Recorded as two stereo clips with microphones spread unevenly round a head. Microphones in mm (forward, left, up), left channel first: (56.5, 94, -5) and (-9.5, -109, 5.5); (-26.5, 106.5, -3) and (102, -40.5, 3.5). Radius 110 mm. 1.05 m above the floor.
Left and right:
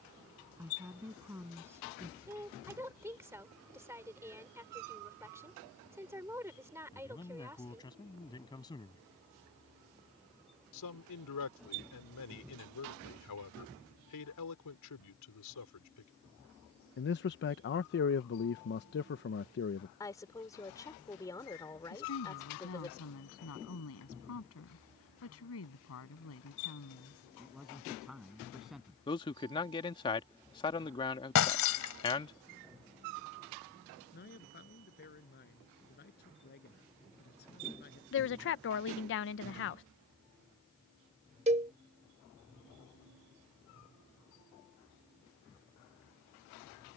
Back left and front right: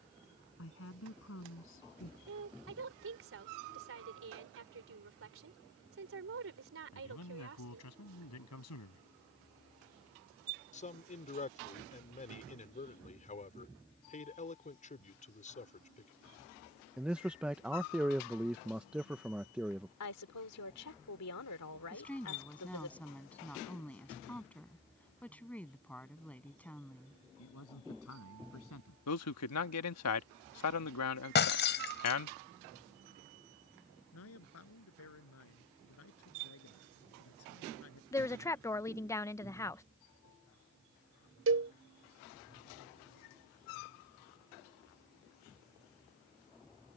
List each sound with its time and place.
0.6 s a woman speaking: 170° left
2.3 s a woman speaking: 30° right
6.9 s a man speaking: 145° left
10.7 s a man speaking: 80° left
17.0 s a man speaking: 35° left
20.0 s a woman speaking: 150° left
21.9 s a woman speaking: 50° left
27.4 s a man speaking: 165° left
29.1 s a man speaking: 145° left
31.4 s breaking glass: 95° left
34.1 s a man speaking: 125° left
38.1 s a woman speaking: 60° left
41.5 s a cowbell: 50° right